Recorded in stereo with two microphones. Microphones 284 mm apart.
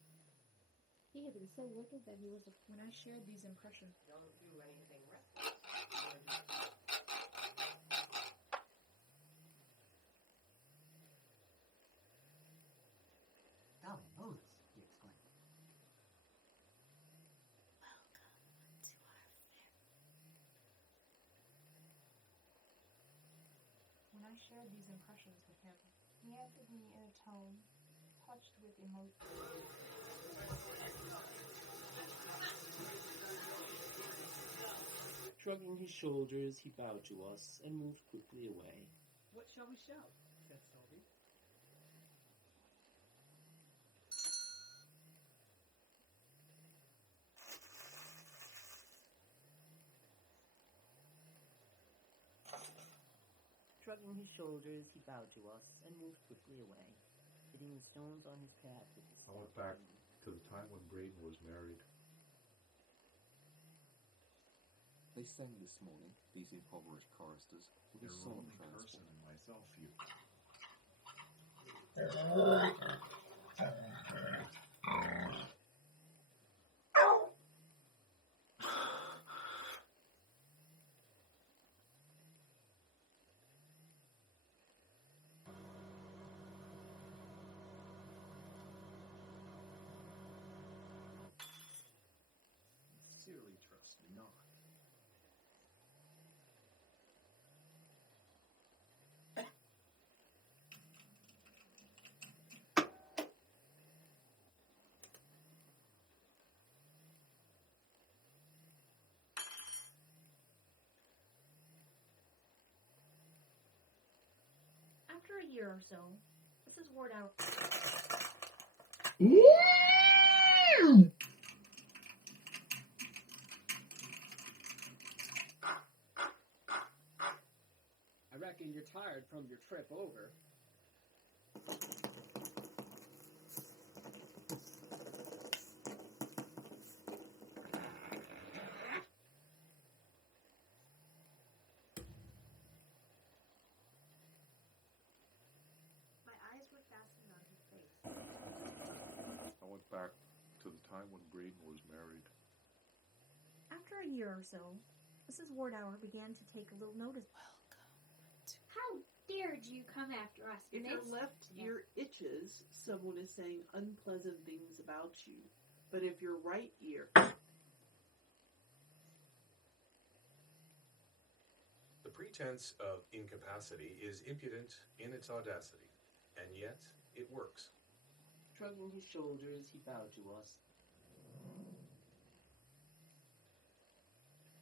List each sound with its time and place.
1.1 s a woman speaking: 20° left (ahead or behind), 0.8 m
2.7 s a woman speaking: 40° left (ahead or behind), 0.8 m
4.0 s a woman speaking: 45° left (ahead or behind), 1.9 m
5.4 s an alarm clock: 65° left (ahead or behind), 0.7 m
8.5 s a clap: 5° left (ahead or behind), 0.6 m
13.8 s a man speaking: centre (ahead or behind), 2 m
17.8 s whispering: 45° left (ahead or behind), 0.9 m
24.1 s a woman speaking: centre (ahead or behind), 2 m
29.2 s frying: 70° left (ahead or behind), 1.6 m
35.4 s a woman speaking: 25° right (ahead or behind), 0.9 m
39.3 s a man speaking: 40° left (ahead or behind), 0.9 m
44.1 s a bell: 65° left (ahead or behind), 1.4 m
47.4 s crumpling: 10° left (ahead or behind), 1.2 m
52.5 s a drawer: 20° right (ahead or behind), 0.6 m
53.8 s a woman speaking: 5° right (ahead or behind), 0.7 m
59.3 s a man speaking: 25° left (ahead or behind), 1.4 m
65.2 s a man speaking: 20° right (ahead or behind), 0.6 m
68.0 s a man speaking: 25° left (ahead or behind), 1.5 m
70.0 s chewing: 80° left, 1.0 m
76.9 s a dog barking: 80° left, 1.0 m
78.6 s breathing: 75° left (ahead or behind), 0.7 m
85.5 s a microwave: centre (ahead or behind), 1.8 m
91.4 s cutlery clinking: centre (ahead or behind), 1.3 m
92.9 s a man speaking: 5° right (ahead or behind), 1.4 m
99.4 s a cough: 45° left (ahead or behind), 0.7 m
100.7 s typing on a keyboard: 15° right (ahead or behind), 1.3 m
102.8 s a pop: 5° right (ahead or behind), 0.6 m
105.0 s a finger snap: 5° right (ahead or behind), 1.3 m
109.4 s cutlery clinking: 60° left (ahead or behind), 0.5 m
115.1 s a woman speaking: 5° right (ahead or behind), 1.6 m
117.4 s crushing: 10° left (ahead or behind), 0.8 m
119.2 s a scream: 30° left (ahead or behind), 0.9 m
121.2 s typing on a keyboard: 35° right (ahead or behind), 0.8 m
125.6 s a clap: 45° left (ahead or behind), 1.7 m
128.3 s a man speaking: 25° right (ahead or behind), 0.6 m
131.6 s writing: 10° left (ahead or behind), 0.5 m
137.6 s a zipper: 40° right (ahead or behind), 0.8 m
142.0 s a thud: 15° right (ahead or behind), 1.1 m
146.2 s a woman speaking: 45° right (ahead or behind), 1.5 m
148.0 s boiling: 5° left (ahead or behind), 1.2 m
149.6 s a man speaking: 5° right (ahead or behind), 0.6 m
153.7 s a woman speaking: 10° right (ahead or behind), 0.8 m
157.3 s whispering: centre (ahead or behind), 0.7 m
158.7 s a woman speaking: 10° right (ahead or behind), 1.4 m
160.7 s a woman speaking: 40° right (ahead or behind), 1.1 m
167.2 s a door slam: 45° left (ahead or behind), 0.5 m
172.0 s a man speaking: centre (ahead or behind), 1.7 m
178.6 s a woman speaking: 30° left (ahead or behind), 1.2 m
180.7 s a whoosh: 10° left (ahead or behind), 1.0 m